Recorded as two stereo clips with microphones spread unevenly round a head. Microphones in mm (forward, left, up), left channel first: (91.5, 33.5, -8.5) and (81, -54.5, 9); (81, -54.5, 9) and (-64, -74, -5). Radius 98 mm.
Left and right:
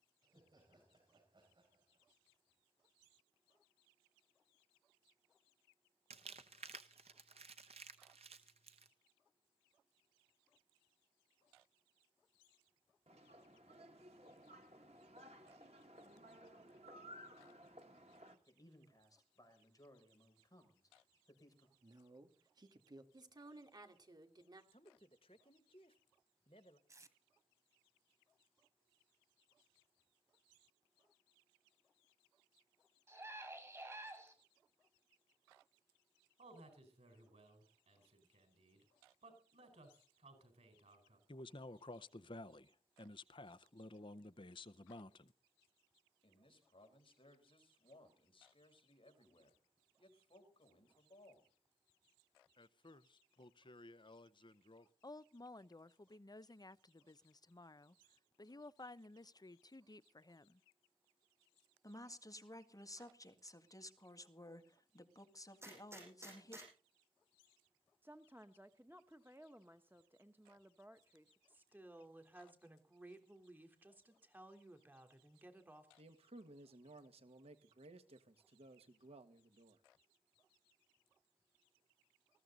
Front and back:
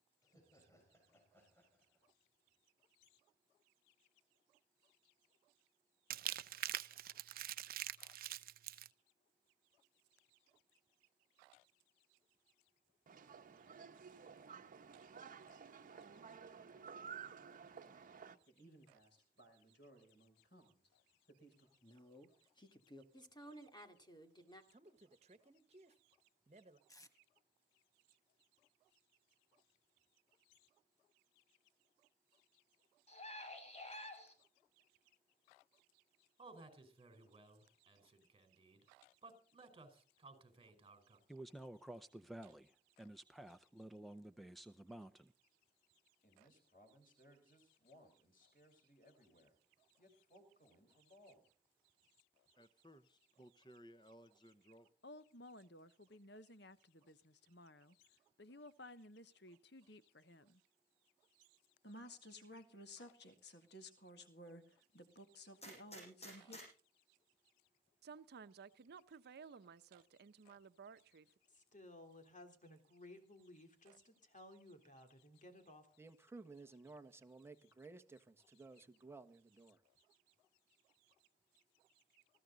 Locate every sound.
0.2 s laughter: 60° right, 5 m; by 2.1 s 70° right, 5.5 m
6.1 s crumpling: 155° right, 0.5 m
13.1 s a bird: 145° right, 1.2 m
18.5 s a man speaking: 35° left, 7 m
21.8 s a man speaking: 55° right, 2 m
23.1 s a woman speaking: 55° right, 2.5 m
24.7 s a man speaking: 130° left, 1.1 m
26.9 s tape being pulled: 55° right, 1.7 m
33.1 s a scream: 35° right, 8 m
36.4 s a man speaking: 120° right, 4.5 m
41.3 s a man speaking: 100° left, 0.5 m
46.2 s a man speaking: 60° left, 4.5 m
52.6 s a man speaking: 75° left, 0.7 m
55.0 s a woman speaking: 40° left, 0.7 m
61.8 s a woman speaking: 35° left, 2.0 m
65.6 s a gunshot: 35° right, 9.5 m
68.0 s a woman speaking: straight behind, 0.8 m
71.5 s a woman speaking: 25° right, 3.5 m
76.0 s a man speaking: 100° right, 1.6 m